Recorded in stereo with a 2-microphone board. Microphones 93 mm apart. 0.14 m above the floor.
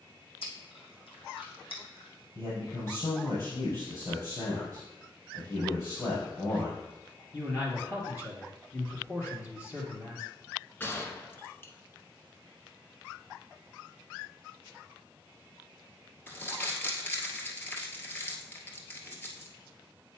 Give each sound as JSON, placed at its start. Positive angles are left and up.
{"t": 0.4, "sound": "chewing", "side_deg": 80, "distance_m": 1.8}
{"t": 2.4, "sound": "a man speaking", "side_deg": 50, "distance_m": 3.0}
{"t": 7.3, "sound": "a man speaking", "side_deg": 30, "distance_m": 2.5}
{"t": 10.8, "sound": "a gunshot", "side_deg": 25, "distance_m": 1.1}
{"t": 16.3, "sound": "crumpling", "side_deg": 20, "distance_m": 1.5}